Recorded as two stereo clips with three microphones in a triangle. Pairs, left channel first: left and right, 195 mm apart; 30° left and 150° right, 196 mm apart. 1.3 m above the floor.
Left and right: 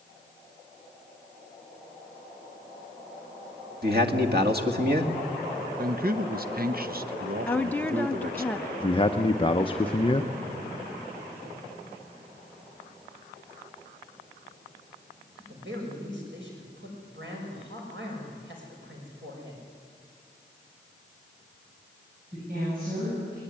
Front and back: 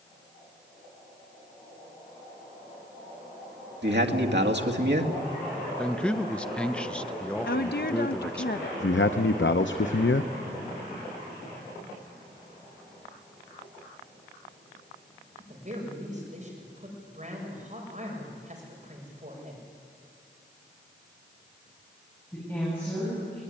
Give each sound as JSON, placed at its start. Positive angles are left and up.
{"t": 3.8, "sound": "a man speaking", "azimuth_deg": -125, "distance_m": 2.0}
{"t": 5.8, "sound": "a man speaking", "azimuth_deg": -55, "distance_m": 1.0}
{"t": 7.5, "sound": "a woman speaking", "azimuth_deg": 10, "distance_m": 0.8}
{"t": 8.8, "sound": "a man speaking", "azimuth_deg": 30, "distance_m": 0.7}
{"t": 15.4, "sound": "a woman speaking", "azimuth_deg": -100, "distance_m": 6.0}
{"t": 22.3, "sound": "a woman speaking", "azimuth_deg": -50, "distance_m": 9.0}